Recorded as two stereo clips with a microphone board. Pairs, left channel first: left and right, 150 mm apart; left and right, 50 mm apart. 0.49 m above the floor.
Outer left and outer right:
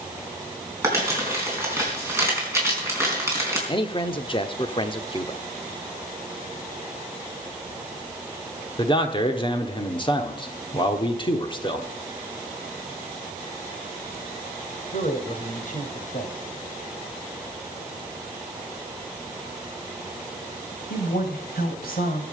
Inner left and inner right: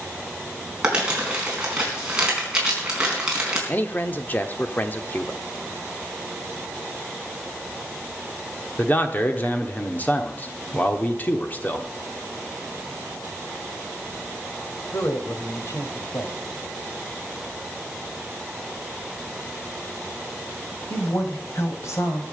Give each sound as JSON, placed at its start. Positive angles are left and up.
{"t": 0.8, "sound": "crumpling", "side_deg": -15, "distance_m": 4.0}
{"t": 3.7, "sound": "a man speaking", "side_deg": 30, "distance_m": 0.9}
{"t": 8.8, "sound": "a man speaking", "side_deg": 30, "distance_m": 1.3}
{"t": 14.9, "sound": "a man speaking", "side_deg": 55, "distance_m": 2.0}
{"t": 20.9, "sound": "a woman speaking", "side_deg": 70, "distance_m": 2.5}